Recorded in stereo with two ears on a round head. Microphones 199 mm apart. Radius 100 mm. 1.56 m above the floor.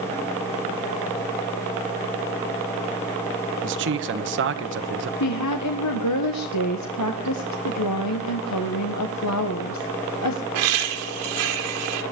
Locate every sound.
3.6 s a man speaking: 55° right (ahead or behind), 1.3 m
5.2 s a woman speaking: 85° left, 1.4 m
10.6 s laughter: 75° right (ahead or behind), 3.5 m